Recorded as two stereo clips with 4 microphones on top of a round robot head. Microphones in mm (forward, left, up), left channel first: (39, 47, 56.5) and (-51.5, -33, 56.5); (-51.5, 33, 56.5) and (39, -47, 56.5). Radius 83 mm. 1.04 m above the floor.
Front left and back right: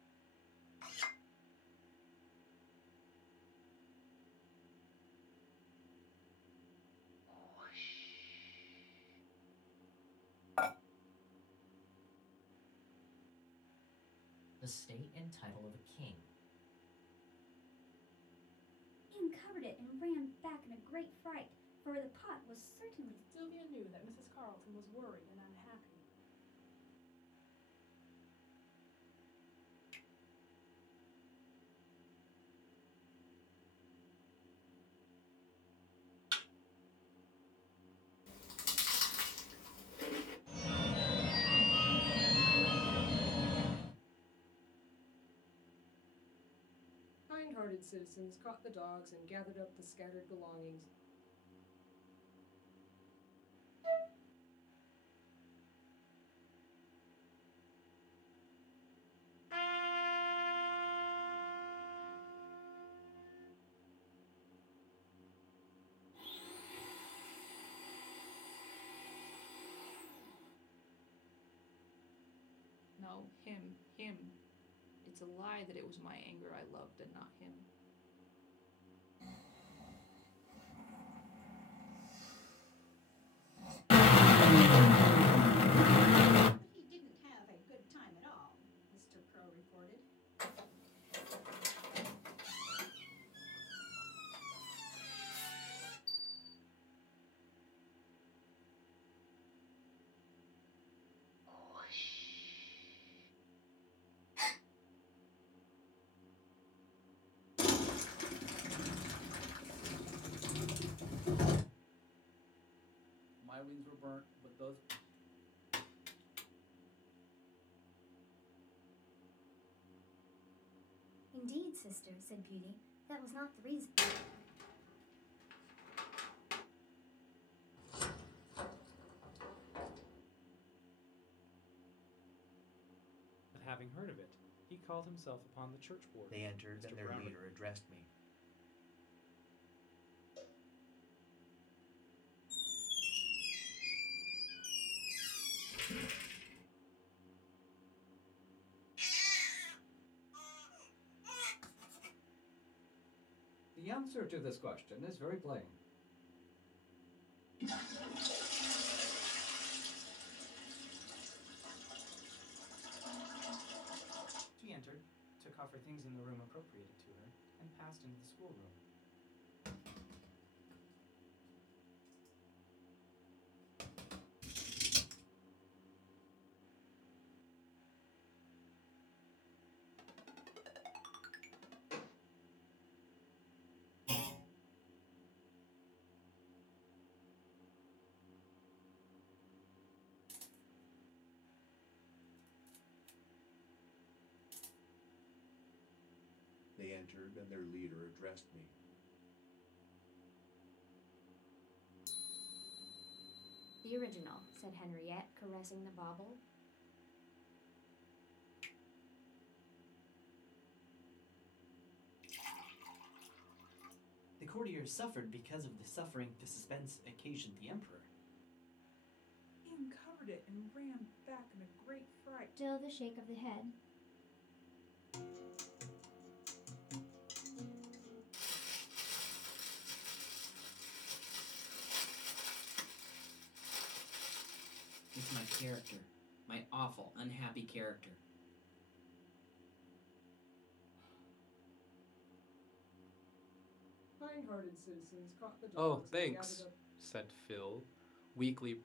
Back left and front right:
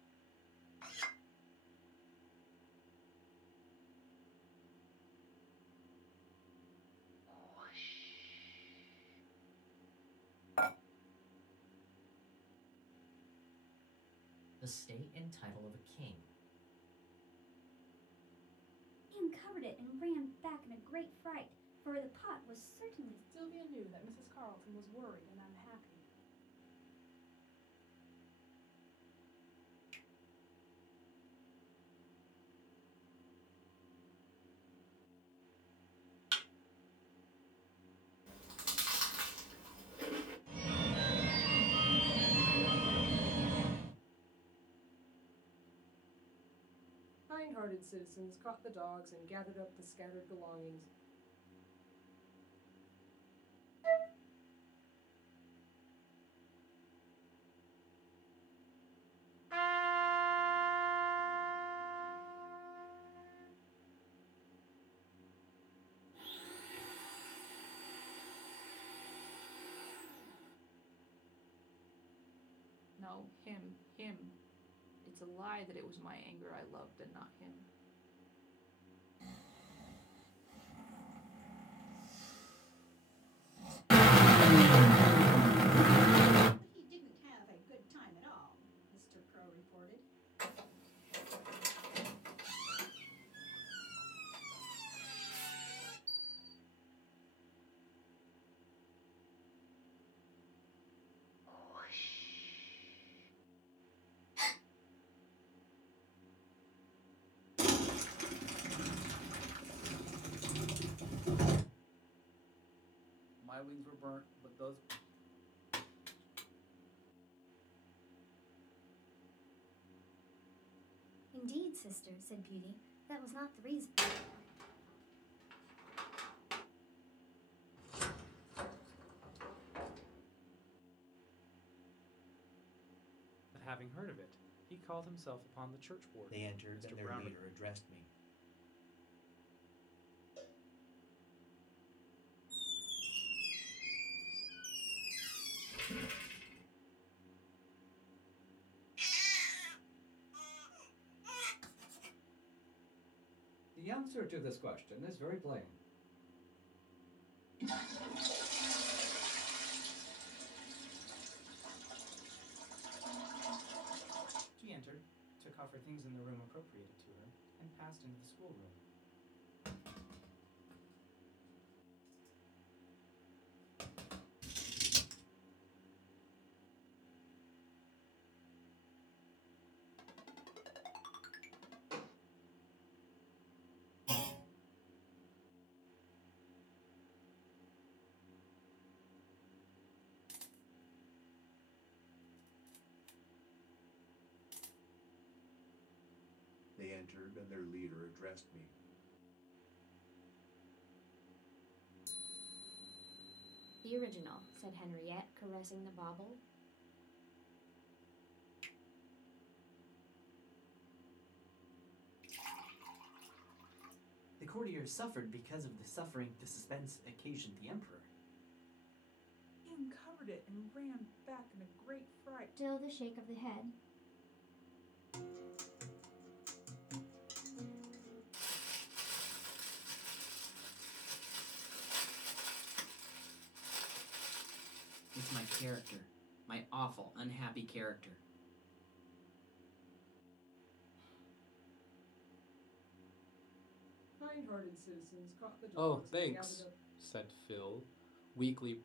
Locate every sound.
0.8 s a clink: 55° left, 0.8 m
7.3 s a whoosh: 40° left, 1.1 m
10.6 s dishes clattering: 135° left, 0.5 m
14.6 s a man speaking: 15° right, 1.9 m
19.1 s a woman speaking: straight ahead, 1.7 m
23.3 s a woman speaking: 10° left, 1.3 m
29.9 s a finger snap: 20° right, 1.7 m
36.3 s a thud: 85° right, 1.3 m
38.3 s chewing: 40° left, 0.7 m
40.5 s a phone ringing: 45° right, 1.3 m
47.3 s a woman speaking: 30° left, 0.7 m
53.8 s a flute: 110° right, 0.9 m
59.5 s a trumpet: 45° left, 1.4 m
66.1 s a blender: 10° right, 1.5 m
73.0 s a woman speaking: 35° left, 0.7 m
79.2 s snoring: 75° right, 0.8 m
83.9 s a drill: 50° left, 0.9 m
86.6 s a woman speaking: straight ahead, 1.7 m
90.4 s a squeak: 20° right, 1.7 m
96.1 s a bell: 10° right, 1.6 m
101.5 s a whoosh: 165° right, 0.6 m
104.4 s a gasp: 25° right, 0.9 m
107.6 s crumpling: 5° right, 0.8 m
113.4 s a man speaking: 100° right, 0.8 m
114.9 s typing on a keyboard: 65° left, 0.7 m
121.3 s a woman speaking: 90° right, 0.8 m
124.0 s a door slam: 45° left, 0.5 m
127.8 s a cupboard door: 60° left, 0.7 m
133.5 s a man speaking: 45° left, 0.6 m
136.3 s a man speaking: 145° left, 0.6 m
140.4 s a cowbell: 70° left, 0.8 m
142.5 s a squeak: 60° left, 0.5 m
149.0 s a baby crying: 15° right, 1.8 m
151.6 s writing: 25° right, 1.7 m
153.8 s a man speaking: 20° right, 1.3 m
157.6 s a toilet flushing: straight ahead, 1.6 m
164.6 s a man speaking: 5° right, 1.2 m
169.7 s a clunk: 115° right, 0.6 m
174.4 s scissors: 95° right, 1.0 m
180.0 s a ringtone: 170° right, 0.6 m
181.9 s a gunshot: 10° left, 1.0 m
184.1 s a clunk: 95° right, 1.0 m
190.3 s a camera shutter: 120° right, 0.8 m
196.8 s a man speaking: 30° left, 1.1 m
202.1 s a chime: 65° left, 0.5 m
203.8 s a woman speaking: 5° right, 0.7 m
208.6 s a finger snap: 5° left, 1.6 m
212.2 s a splash: 35° left, 1.0 m
214.4 s a man speaking: 25° left, 1.2 m
219.7 s a woman speaking: 50° left, 0.7 m
222.6 s a woman speaking: 50° left, 1.0 m
225.1 s a guitar: 30° left, 0.8 m
228.3 s crumpling: 30° left, 1.5 m
235.2 s a man speaking: 45° left, 1.2 m
241.0 s whispering: 25° right, 1.6 m
244.2 s a woman speaking: 25° right, 1.2 m
245.8 s a man speaking: 125° left, 0.5 m